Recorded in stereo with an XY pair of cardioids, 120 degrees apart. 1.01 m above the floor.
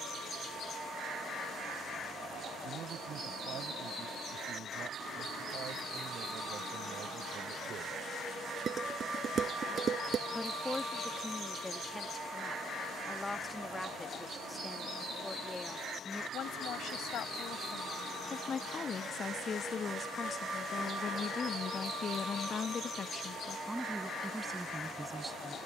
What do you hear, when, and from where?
2.6 s a man speaking: 55° right; by 8.0 s 50° right
8.7 s dishes clattering: 40° right
10.3 s a woman speaking: 15° left
16.3 s a woman speaking: 60° left
18.3 s a woman speaking: 40° left
23.7 s a woman speaking: 10° right